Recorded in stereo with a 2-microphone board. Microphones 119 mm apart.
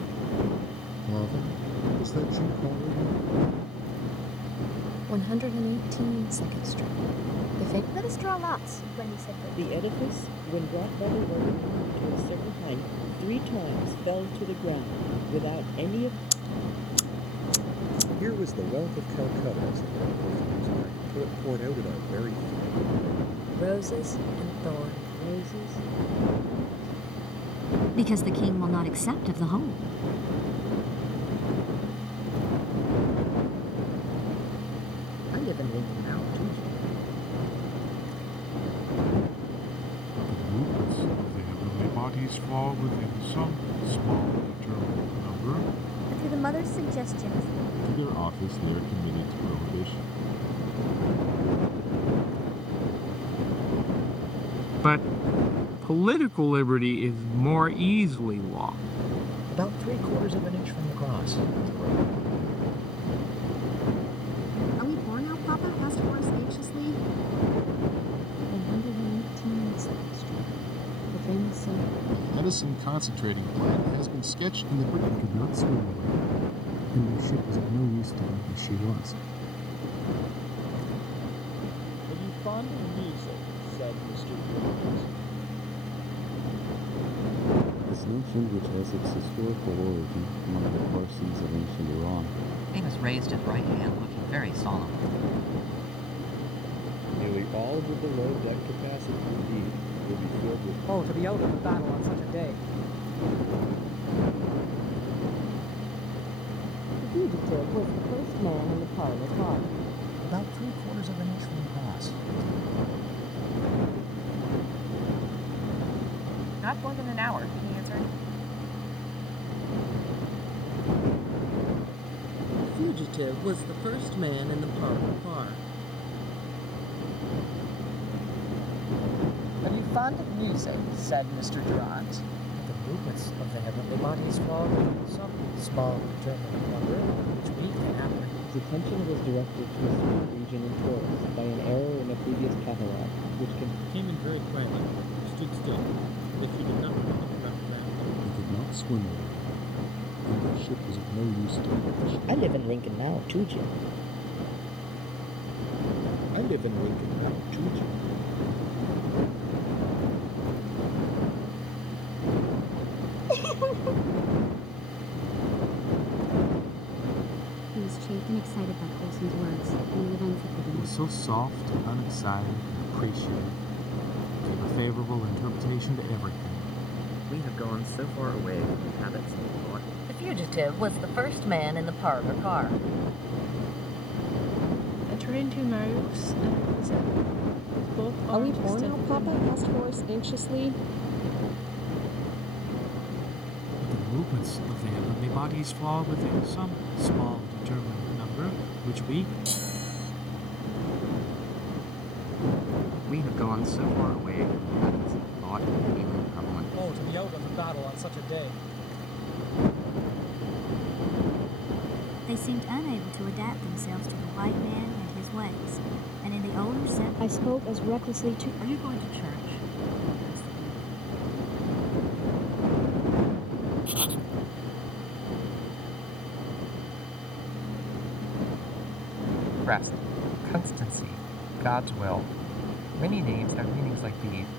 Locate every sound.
1.1 s a man speaking: 40° left (ahead or behind); by 3.3 s 20° left (ahead or behind)
5.1 s a woman speaking: 30° right (ahead or behind)
7.9 s a woman speaking: 25° left (ahead or behind)
9.6 s a woman speaking: 55° left (ahead or behind)
16.3 s ticking: 50° left (ahead or behind)
18.2 s a man speaking: 25° right (ahead or behind)
23.6 s a woman speaking: centre (ahead or behind)
25.1 s a woman speaking: 80° left
27.9 s a woman speaking: 5° left (ahead or behind)
35.3 s a man speaking: 40° left (ahead or behind)
40.2 s a man speaking: 10° left (ahead or behind)
46.1 s a woman speaking: 5° right (ahead or behind)
47.9 s a man speaking: 45° left (ahead or behind)
54.8 s a man speaking: centre (ahead or behind)
59.5 s a man speaking: 10° right (ahead or behind)
64.8 s a woman speaking: 40° left (ahead or behind)
68.5 s a woman speaking: 60° left (ahead or behind)
72.1 s a man speaking: 45° right (ahead or behind)
75.1 s a man speaking: 30° left (ahead or behind)
82.1 s a woman speaking: 55° left (ahead or behind)
87.9 s a man speaking: 75° right (ahead or behind)
92.7 s a man speaking: 10° right (ahead or behind)
97.2 s a man speaking: 80° right
100.9 s a man speaking: 10° left (ahead or behind)
107.0 s a woman speaking: 35° left (ahead or behind)
110.2 s a man speaking: 35° right (ahead or behind)
116.6 s a woman speaking: 20° right (ahead or behind)
122.7 s a woman speaking: 45° right (ahead or behind)
129.6 s a woman speaking: 35° right (ahead or behind)
132.6 s a man speaking: 35° left (ahead or behind)
138.4 s a man speaking: 80° left
143.8 s a man speaking: 55° right (ahead or behind)
148.2 s a man speaking: 45° left (ahead or behind)
152.3 s a man speaking: 65° right (ahead or behind)
156.3 s a man speaking: 75° right (ahead or behind)
163.3 s a giggle: 20° left (ahead or behind)
167.8 s a woman speaking: 5° left (ahead or behind)
170.7 s a man speaking: 35° left (ahead or behind)
177.3 s a man speaking: 20° left (ahead or behind)
180.1 s a woman speaking: 15° right (ahead or behind)
185.1 s a woman speaking: 10° right (ahead or behind)
188.3 s a woman speaking: 55° right (ahead or behind)
193.8 s a man speaking: centre (ahead or behind)
199.4 s a chime: 55° right (ahead or behind)
203.1 s a man speaking: 5° right (ahead or behind)
206.8 s a man speaking: 40° left (ahead or behind)
212.3 s a woman speaking: 20° right (ahead or behind)
217.2 s a woman speaking: 5° right (ahead or behind)
218.6 s a woman speaking: 15° right (ahead or behind)
223.9 s writing: 10° right (ahead or behind)
229.7 s a man speaking: 15° right (ahead or behind)